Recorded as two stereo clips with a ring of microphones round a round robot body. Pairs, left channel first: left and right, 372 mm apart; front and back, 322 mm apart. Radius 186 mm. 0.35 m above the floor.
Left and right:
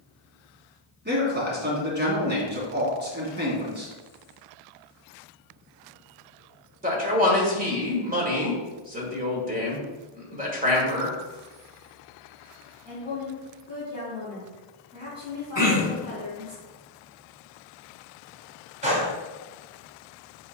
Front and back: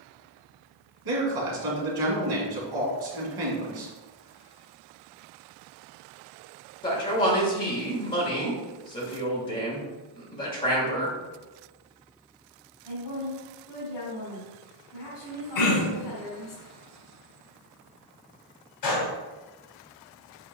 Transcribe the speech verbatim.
They are classed under the general names of auks and penguins. Such a one is he, Money, said the old dame, the tramper. And woman, good young woman, perhaps you may find your feathers.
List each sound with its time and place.
1.1 s a man speaking: 155° right, 2.5 m
6.8 s a man speaking: 55° right, 1.5 m
12.8 s a woman speaking: 10° right, 3 m
15.6 s throat clearing: 10° right, 2 m
18.8 s a gunshot: 20° right, 2.5 m